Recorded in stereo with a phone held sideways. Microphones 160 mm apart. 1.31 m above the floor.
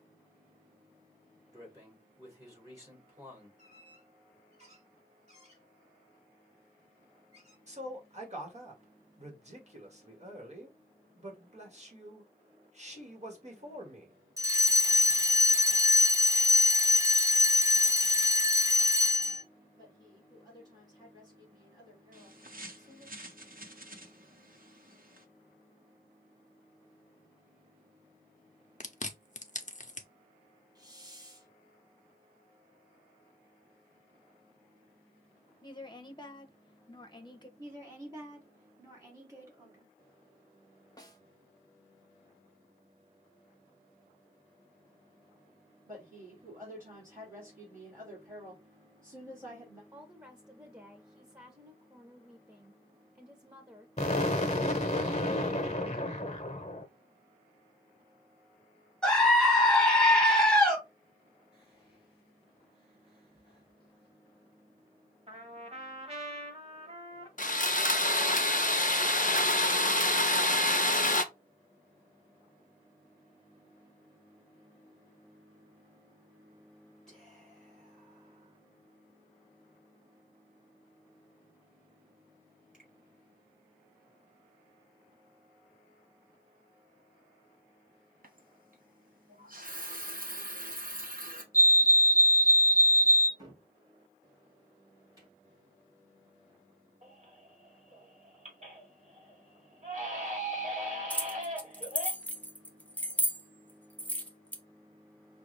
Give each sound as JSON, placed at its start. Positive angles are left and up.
{"t": 1.5, "sound": "a man speaking", "side_deg": -20, "distance_m": 4.0}
{"t": 3.6, "sound": "a squeak", "side_deg": -45, "distance_m": 1.8}
{"t": 7.7, "sound": "a man speaking", "side_deg": -45, "distance_m": 1.7}
{"t": 14.4, "sound": "a fire alarm", "side_deg": -20, "distance_m": 1.4}
{"t": 19.8, "sound": "a woman speaking", "side_deg": -25, "distance_m": 3.0}
{"t": 22.1, "sound": "a bird", "side_deg": -60, "distance_m": 1.0}
{"t": 28.8, "sound": "chewing", "side_deg": 50, "distance_m": 0.6}
{"t": 30.8, "sound": "a hiss", "side_deg": -25, "distance_m": 0.9}
{"t": 35.6, "sound": "a woman speaking", "side_deg": 30, "distance_m": 0.9}
{"t": 37.6, "sound": "a woman speaking", "side_deg": -20, "distance_m": 3.0}
{"t": 41.0, "sound": "a snare drum", "side_deg": 25, "distance_m": 0.8}
{"t": 45.9, "sound": "a woman speaking", "side_deg": -20, "distance_m": 2.5}
{"t": 49.9, "sound": "a woman speaking", "side_deg": -15, "distance_m": 0.8}
{"t": 54.0, "sound": "an explosion", "side_deg": 45, "distance_m": 0.8}
{"t": 59.0, "sound": "a scream", "side_deg": 5, "distance_m": 1.8}
{"t": 61.5, "sound": "whispering", "side_deg": -5, "distance_m": 1.8}
{"t": 65.3, "sound": "a trumpet", "side_deg": -40, "distance_m": 1.2}
{"t": 67.4, "sound": "sawing", "side_deg": 55, "distance_m": 0.6}
{"t": 77.1, "sound": "whispering", "side_deg": 0, "distance_m": 3.5}
{"t": 82.7, "sound": "a finger snap", "side_deg": -5, "distance_m": 4.5}
{"t": 88.2, "sound": "a running tap", "side_deg": -60, "distance_m": 1.0}
{"t": 91.5, "sound": "a fire alarm", "side_deg": 20, "distance_m": 1.1}
{"t": 93.4, "sound": "a cupboard door", "side_deg": -25, "distance_m": 4.0}
{"t": 97.0, "sound": "a baby crying", "side_deg": -45, "distance_m": 2.0}
{"t": 101.1, "sound": "keys jangling", "side_deg": 10, "distance_m": 0.7}